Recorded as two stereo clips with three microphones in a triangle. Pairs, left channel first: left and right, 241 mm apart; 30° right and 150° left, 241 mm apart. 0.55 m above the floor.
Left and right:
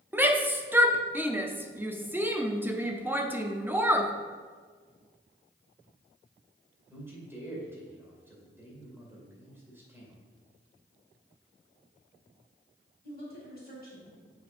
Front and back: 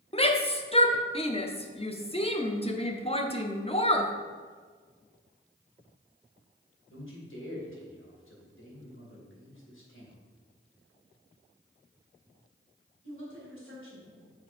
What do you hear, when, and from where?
0.1 s a shout: 20° right, 0.6 m
6.9 s a man speaking: 10° right, 2.5 m
13.0 s a woman speaking: 135° left, 3 m